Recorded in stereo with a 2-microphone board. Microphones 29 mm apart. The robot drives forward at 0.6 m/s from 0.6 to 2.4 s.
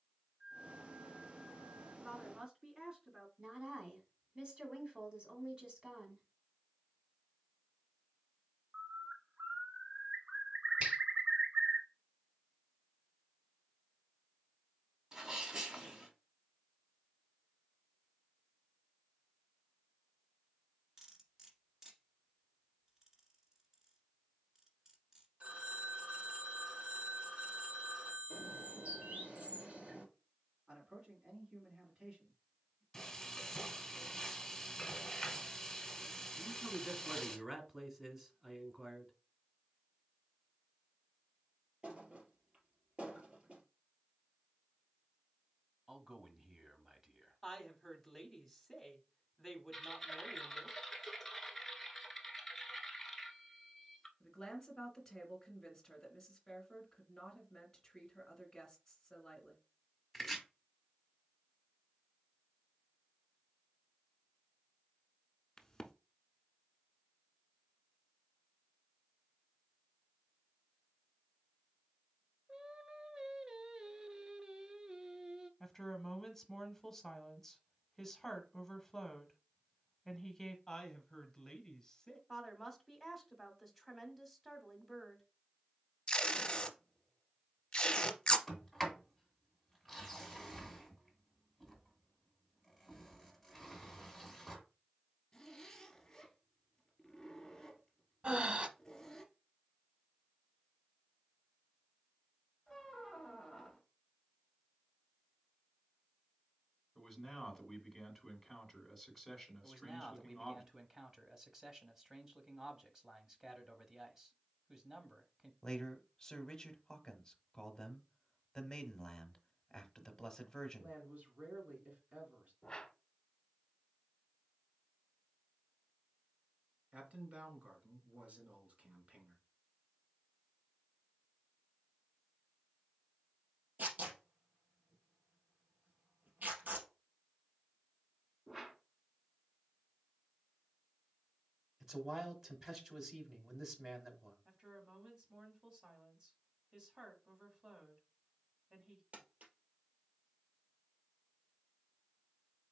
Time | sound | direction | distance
0.4 | a flute | 50° right (ahead or behind) | 2 m
2.0 | a woman speaking | 25° right (ahead or behind) | 2 m
3.4 | a woman speaking | 35° right (ahead or behind) | 1.9 m
8.7 | a bird | 60° right (ahead or behind) | 3 m
10.8 | a finger snap | 35° right (ahead or behind) | 3 m
15.1 | a sneeze | 20° right (ahead or behind) | 1.8 m
21.0 | cutlery clinking | 10° right (ahead or behind) | 2 m
25.4 | a phone ringing | 45° right (ahead or behind) | 1.5 m
28.3 | a bird | 45° right (ahead or behind) | 3 m
30.7 | a man speaking | 30° right (ahead or behind) | 2.5 m
32.9 | frying | 15° left (ahead or behind) | 1.6 m
36.4 | a man speaking | 10° right (ahead or behind) | 1.0 m
41.8 | a thud | 40° right (ahead or behind) | 2.5 m
45.9 | a man speaking | 20° right (ahead or behind) | 1.0 m
47.4 | a woman speaking | 5° left (ahead or behind) | 1.2 m
49.7 | typing on a keyboard | 10° left (ahead or behind) | 0.8 m
54.2 | a woman speaking | 15° left (ahead or behind) | 1.6 m
60.1 | chopping | 5° left (ahead or behind) | 1.4 m
65.6 | a crack | 25° left (ahead or behind) | 0.7 m
72.5 | singing | 20° right (ahead or behind) | 0.6 m
75.6 | a woman speaking | 10° left (ahead or behind) | 1.0 m
80.7 | a woman speaking | 25° left (ahead or behind) | 1.3 m
82.3 | a woman speaking | centre (ahead or behind) | 1.5 m
86.1 | tape being pulled | 35° left (ahead or behind) | 0.9 m
88.5 | a sliding door | 5° left (ahead or behind) | 2 m
95.3 | a zipper | 20° left (ahead or behind) | 1.8 m
98.2 | breathing | 40° right (ahead or behind) | 0.8 m
102.7 | a squeak | 15° left (ahead or behind) | 2.0 m
107.0 | a man speaking | 5° left (ahead or behind) | 2.0 m
109.6 | a man speaking | 20° right (ahead or behind) | 0.9 m
115.6 | a man speaking | 25° left (ahead or behind) | 1.0 m
120.8 | a woman speaking | 60° right (ahead or behind) | 3 m
122.6 | a whoosh | 30° left (ahead or behind) | 0.6 m
126.9 | a man speaking | 50° right (ahead or behind) | 2.5 m
133.8 | tearing paper | 80° right | 2.5 m
138.5 | a whoosh | 5° right (ahead or behind) | 1.0 m
141.8 | a man speaking | 15° right (ahead or behind) | 1.6 m
144.4 | a woman speaking | 25° right (ahead or behind) | 1.8 m
149.1 | crumpling | 50° right (ahead or behind) | 1.9 m